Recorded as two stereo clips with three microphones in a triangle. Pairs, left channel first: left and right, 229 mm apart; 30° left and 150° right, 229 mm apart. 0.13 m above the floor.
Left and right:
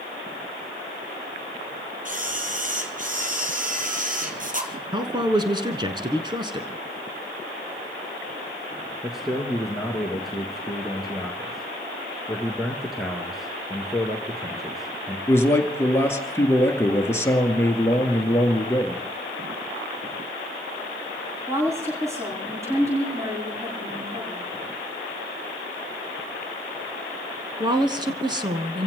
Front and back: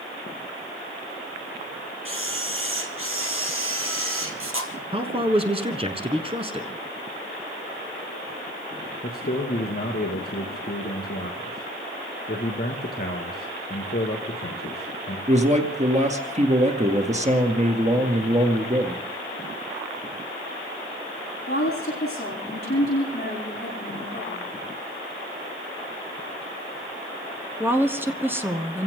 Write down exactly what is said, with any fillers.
How far was Mister Jex to be trusted? But still he was not able to exclude Antiochus, for he burnt the towers and filled up the trenches. It was like the last feeble echo of a sound made long and long ago. Wallace took the sword and turned to meet Mary who had been in the Wallace took the sword and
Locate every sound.
2.0 s a camera shutter: 140° right, 2 m
4.9 s a man speaking: 130° right, 1.2 m
9.0 s a man speaking: straight ahead, 2.0 m
15.3 s a man speaking: 165° left, 2.0 m
21.5 s a woman speaking: 15° right, 8.5 m
27.6 s a woman speaking: 90° right, 1.0 m